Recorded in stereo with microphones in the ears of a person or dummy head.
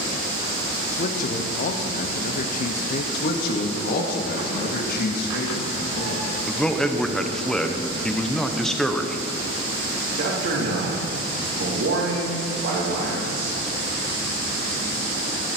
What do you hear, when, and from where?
0.9 s a man speaking: 50° left (ahead or behind), 0.9 m
3.1 s a man speaking: 60° left (ahead or behind), 2 m
6.5 s a man speaking: 5° left (ahead or behind), 1.2 m
10.2 s a man speaking: 90° right, 4.5 m